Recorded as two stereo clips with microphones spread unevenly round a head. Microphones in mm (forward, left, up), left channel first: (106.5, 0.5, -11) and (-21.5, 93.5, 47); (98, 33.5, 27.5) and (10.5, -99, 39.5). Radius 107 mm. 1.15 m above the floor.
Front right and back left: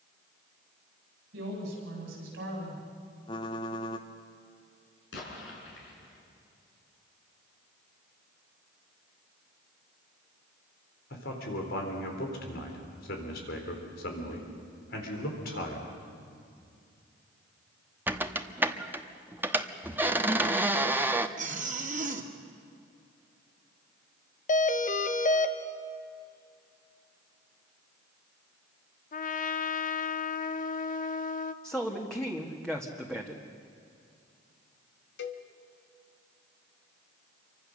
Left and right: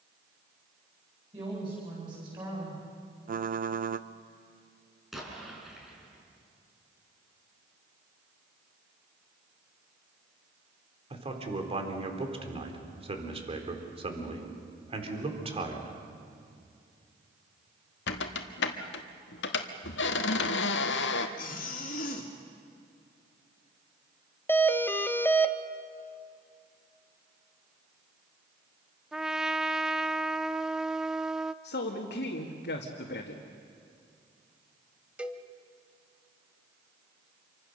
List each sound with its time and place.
1.3 s a woman speaking: 170° left, 9.5 m; by 2.8 s 165° left, 8 m
3.3 s typing on a keyboard: 90° right, 0.9 m
5.1 s an explosion: 35° right, 5 m
11.1 s a man speaking: 70° right, 4 m
18.1 s a squeak: 70° left, 1.2 m
21.4 s a zipper: 100° left, 2 m
24.5 s a doorbell: 20° right, 1.2 m
29.1 s a trumpet: 35° right, 0.8 m
31.6 s a man speaking: 45° left, 1.9 m
35.2 s a cowbell: 45° right, 1.3 m